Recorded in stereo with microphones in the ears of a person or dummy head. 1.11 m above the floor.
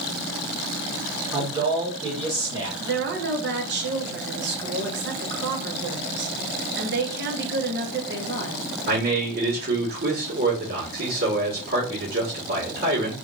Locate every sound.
1.3 s a man speaking: 25° right (ahead or behind), 1.3 m
2.8 s a woman speaking: 55° right (ahead or behind), 0.9 m
8.9 s a man speaking: 50° right (ahead or behind), 1.5 m